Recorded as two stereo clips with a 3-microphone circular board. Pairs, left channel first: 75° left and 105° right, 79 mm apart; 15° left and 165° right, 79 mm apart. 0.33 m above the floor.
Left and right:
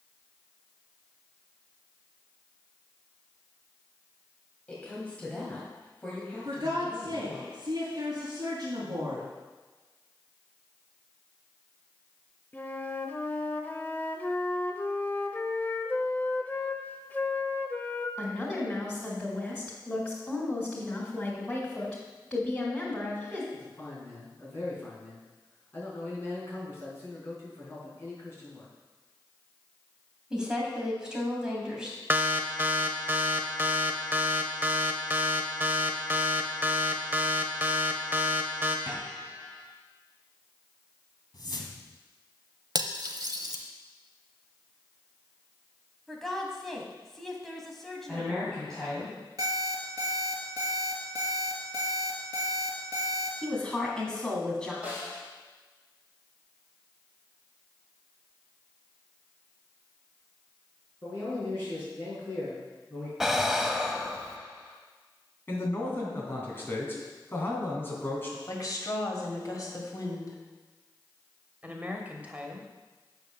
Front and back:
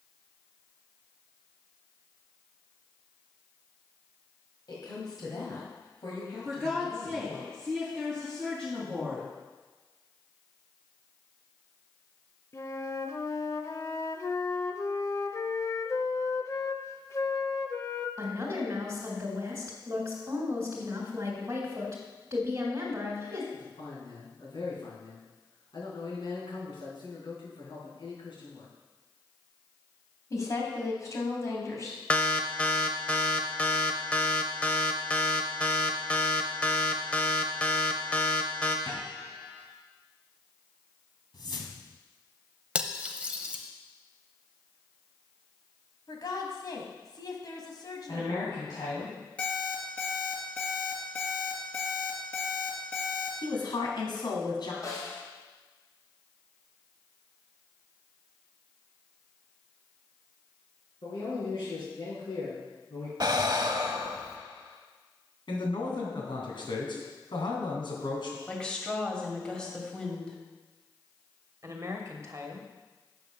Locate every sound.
4.7 s a woman speaking: 5° left, 2 m
6.5 s a woman speaking: 65° right, 2.5 m
12.5 s a flute: 20° left, 0.7 m
18.2 s a woman speaking: 150° left, 1.7 m
23.5 s a man speaking: 15° left, 4 m
30.3 s a woman speaking: 25° right, 2.5 m
32.1 s an alarm: 50° right, 0.8 m
38.9 s tapping: 45° left, 4.5 m
41.3 s a whoosh: 45° left, 1.0 m
42.8 s cutlery clinking: 90° right, 0.8 m
46.1 s a woman speaking: 10° right, 1.8 m
48.1 s a woman speaking: 5° right, 2.5 m
49.4 s an alarm clock: 60° right, 3 m
53.4 s a woman speaking: 5° right, 2 m
54.8 s a snare drum: 30° right, 3.5 m
61.0 s a man speaking: 10° left, 4.5 m
63.2 s breathing: 170° left, 0.9 m
65.5 s a man speaking: 15° left, 2.5 m
68.5 s a woman speaking: 90° left, 1.9 m
71.6 s a woman speaking: 160° right, 1.4 m